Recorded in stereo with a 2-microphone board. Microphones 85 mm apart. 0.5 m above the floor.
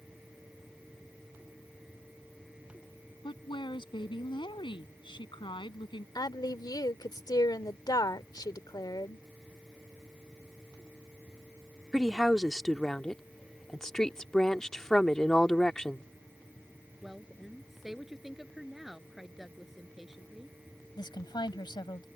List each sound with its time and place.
3.2 s a woman speaking: 70° left (ahead or behind)
6.2 s a woman speaking: 50° left (ahead or behind)
11.9 s a woman speaking: 5° left (ahead or behind)
17.0 s a woman speaking: 5° right (ahead or behind)
21.0 s a woman speaking: 60° left (ahead or behind)